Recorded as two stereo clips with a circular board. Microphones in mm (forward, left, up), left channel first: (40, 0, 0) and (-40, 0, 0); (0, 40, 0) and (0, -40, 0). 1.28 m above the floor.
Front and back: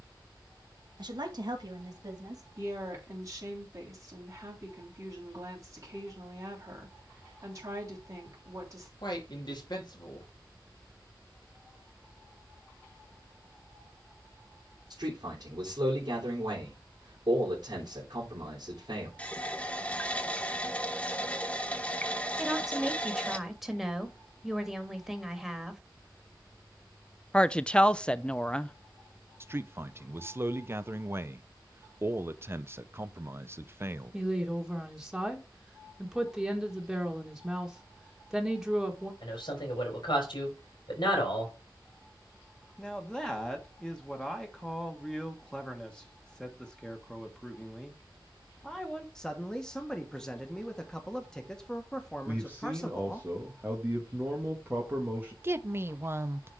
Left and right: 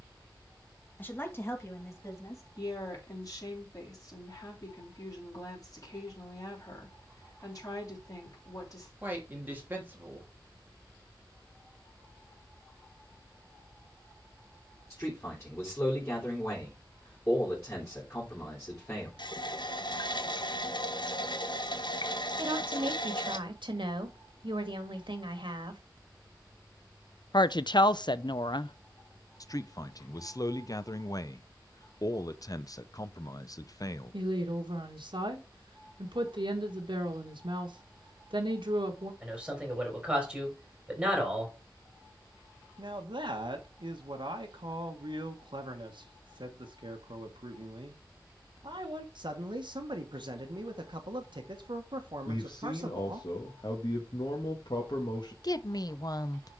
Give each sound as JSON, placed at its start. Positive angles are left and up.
{"t": 1.0, "sound": "a woman speaking", "azimuth_deg": 155, "distance_m": 1.5}
{"t": 2.6, "sound": "a woman speaking", "azimuth_deg": 130, "distance_m": 3.5}
{"t": 9.0, "sound": "a man speaking", "azimuth_deg": -25, "distance_m": 3.0}
{"t": 14.9, "sound": "a man speaking", "azimuth_deg": 145, "distance_m": 3.0}
{"t": 19.2, "sound": "a running tap", "azimuth_deg": 75, "distance_m": 0.8}
{"t": 22.4, "sound": "a woman speaking", "azimuth_deg": -95, "distance_m": 1.5}
{"t": 27.3, "sound": "a woman speaking", "azimuth_deg": 75, "distance_m": 0.5}
{"t": 29.4, "sound": "a man speaking", "azimuth_deg": 125, "distance_m": 0.6}
{"t": 34.1, "sound": "a woman speaking", "azimuth_deg": -95, "distance_m": 1.3}
{"t": 39.2, "sound": "a man speaking", "azimuth_deg": -15, "distance_m": 4.0}
{"t": 42.8, "sound": "a man speaking", "azimuth_deg": -80, "distance_m": 1.2}
{"t": 49.1, "sound": "a man speaking", "azimuth_deg": -80, "distance_m": 1.2}
{"t": 52.2, "sound": "a man speaking", "azimuth_deg": 115, "distance_m": 1.4}
{"t": 55.4, "sound": "a woman speaking", "azimuth_deg": 120, "distance_m": 0.6}